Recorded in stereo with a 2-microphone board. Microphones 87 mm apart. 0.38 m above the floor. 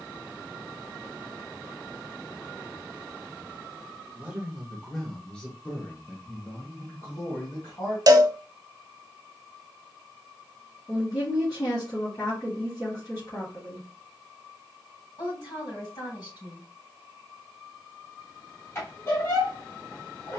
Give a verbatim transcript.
Lettering on the ground was a bird that knew not even glory the carpet. Only give me a chance to look after these youngsters properly. Old Toller astonished me.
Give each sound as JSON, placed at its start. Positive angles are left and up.
{"t": 4.2, "sound": "a man speaking", "side_deg": -20, "distance_m": 0.9}
{"t": 8.1, "sound": "a cowbell", "side_deg": -45, "distance_m": 0.6}
{"t": 10.9, "sound": "a woman speaking", "side_deg": 45, "distance_m": 2.5}
{"t": 15.2, "sound": "a woman speaking", "side_deg": 60, "distance_m": 2.5}
{"t": 18.8, "sound": "a squeak", "side_deg": 30, "distance_m": 2.0}